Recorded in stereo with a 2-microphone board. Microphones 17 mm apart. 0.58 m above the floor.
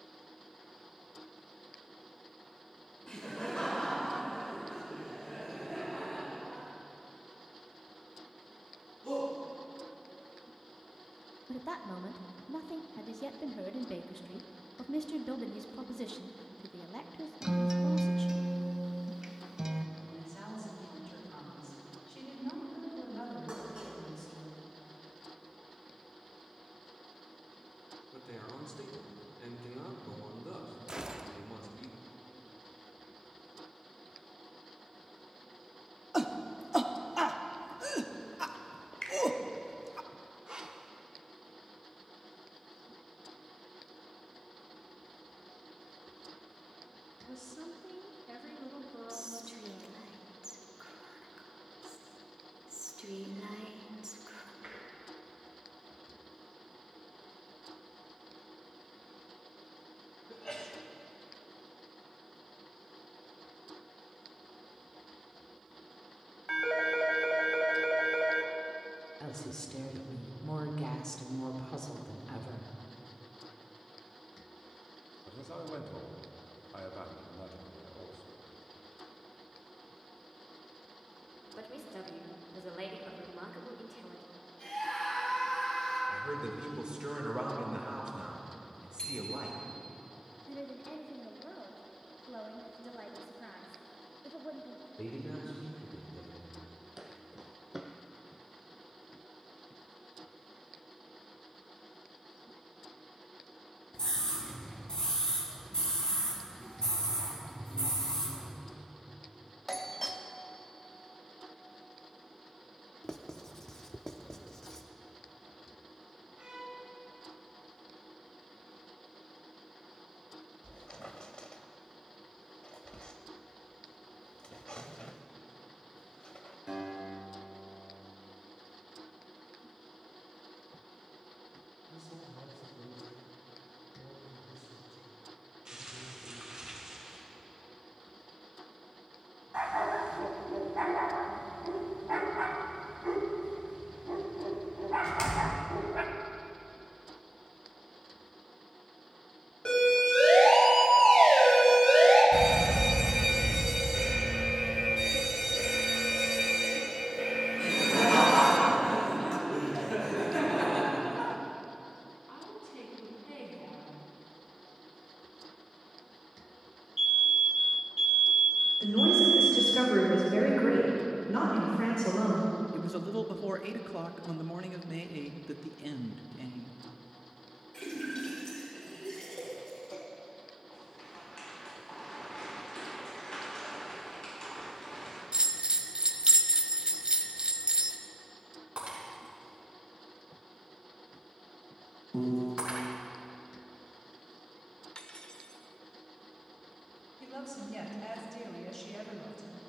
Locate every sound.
3.1 s laughter: 45° left (ahead or behind), 2 m; by 6.6 s 60° left (ahead or behind), 6 m
9.0 s a shout: 75° left (ahead or behind), 5 m
11.5 s a woman speaking: 15° left (ahead or behind), 0.7 m
17.4 s a guitar: 25° right (ahead or behind), 0.8 m
19.9 s a woman speaking: 25° left (ahead or behind), 4 m
23.5 s dishes clattering: 70° right (ahead or behind), 3 m
28.1 s a man speaking: 30° left (ahead or behind), 1.5 m
30.9 s a gunshot: 45° right (ahead or behind), 0.5 m
36.1 s a shout: 25° right (ahead or behind), 0.7 m
39.0 s a finger snap: 75° left (ahead or behind), 1.5 m
40.5 s breathing: 50° right (ahead or behind), 0.7 m
47.3 s a woman speaking: 15° left (ahead or behind), 1.0 m
49.1 s whispering: 45° right (ahead or behind), 1.0 m
54.6 s tapping: 55° right (ahead or behind), 4.5 m
60.3 s a sneeze: 45° left (ahead or behind), 2.5 m
66.5 s a phone ringing: 25° right (ahead or behind), 1.7 m
69.2 s a woman speaking: 25° left (ahead or behind), 1.3 m
75.3 s a man speaking: 25° left (ahead or behind), 1.1 m
81.6 s a woman speaking: 10° right (ahead or behind), 1.6 m
84.6 s a scream: 80° left, 4 m
86.1 s a man speaking: 60° right (ahead or behind), 2 m
89.0 s a bicycle bell: 40° left (ahead or behind), 3.5 m
90.5 s a woman speaking: 20° left (ahead or behind), 0.8 m
95.0 s a man speaking: 55° left (ahead or behind), 1.7 m
97.0 s footsteps: 20° right (ahead or behind), 0.9 m
103.9 s a scream: 55° left (ahead or behind), 5 m
109.7 s a doorbell: 5° left (ahead or behind), 1.1 m
113.0 s writing: 25° left (ahead or behind), 0.8 m
116.4 s a violin: 70° right (ahead or behind), 2.5 m
120.6 s a squeak: 75° left (ahead or behind), 0.7 m
126.7 s a guitar: 20° right (ahead or behind), 4.5 m
131.9 s a man speaking: 25° right (ahead or behind), 2 m
135.7 s crumpling: 40° right (ahead or behind), 5 m
139.5 s a dog barking: 80° right, 1.2 m
145.0 s a door slam: 55° left (ahead or behind), 2.5 m
149.7 s a siren: 70° left (ahead or behind), 5 m; by 152.2 s 60° left (ahead or behind), 4 m
152.3 s an alarm: 10° right (ahead or behind), 2.5 m
157.6 s laughter: 30° left (ahead or behind), 5 m
162.3 s a woman speaking: 70° left (ahead or behind), 4.5 m
167.0 s a fire alarm: 35° right (ahead or behind), 3 m
168.8 s a woman speaking: 45° left (ahead or behind), 2.5 m
172.7 s a man speaking: centre (ahead or behind), 0.6 m
177.7 s a splash: 45° left (ahead or behind), 4.5 m
180.7 s a rattle: 50° left (ahead or behind), 5 m
185.3 s a bell: 50° right (ahead or behind), 0.8 m
188.8 s breaking glass: 80° right, 4 m
192.1 s a piano: 5° left (ahead or behind), 1.3 m
194.9 s cutlery clinking: 60° left (ahead or behind), 0.8 m
197.2 s a woman speaking: 20° left (ahead or behind), 2.5 m